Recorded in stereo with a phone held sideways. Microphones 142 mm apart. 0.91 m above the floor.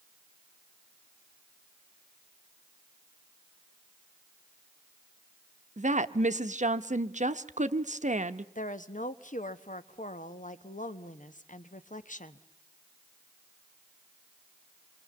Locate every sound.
5.8 s a woman speaking: 60° right (ahead or behind), 0.9 m
8.6 s a woman speaking: 65° left (ahead or behind), 1.0 m